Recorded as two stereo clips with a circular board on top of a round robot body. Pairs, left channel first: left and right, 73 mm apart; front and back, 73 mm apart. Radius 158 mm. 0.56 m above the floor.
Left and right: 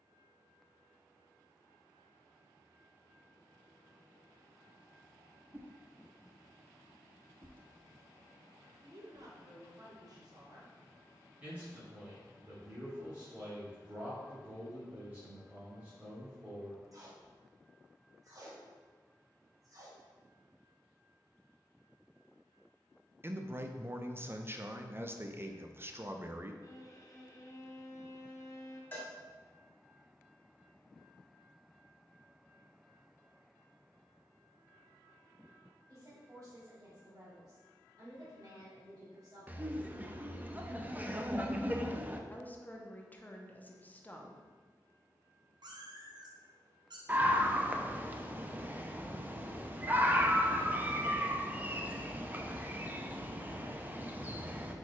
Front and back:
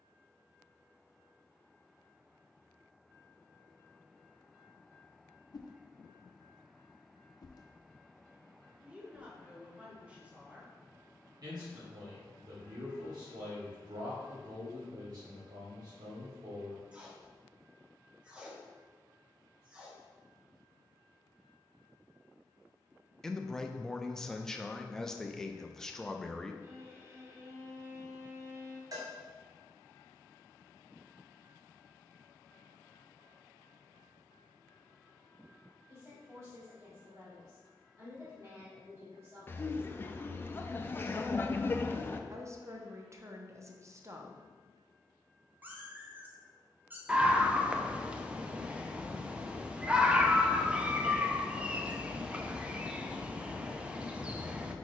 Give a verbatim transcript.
Instantly, the beautiful slave dropped the golden basin upon the stone floor. In the bright morning sunshine, as they ate of the strawberry, He sent forces against the rebels. Under the command of the Duke of Somerset, Alice Greggory turned as if stung.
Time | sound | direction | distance
5.5 | a whoosh | 30° right | 0.7 m
8.8 | a woman speaking | 105° right | 2 m
11.4 | a man speaking | 160° right | 2.5 m
16.9 | tape being pulled | 105° right | 1.8 m
23.2 | a man speaking | 75° right | 0.8 m
26.6 | a violin | 130° left | 1.4 m
28.9 | a cowbell | 155° left | 2 m
35.9 | a woman speaking | 130° right | 2.5 m
39.5 | laughter | 35° right | 0.8 m
42.3 | a woman speaking | 150° left | 1.1 m
45.6 | a cat meowing | 110° right | 1.0 m
47.1 | a scream | 120° right | 0.9 m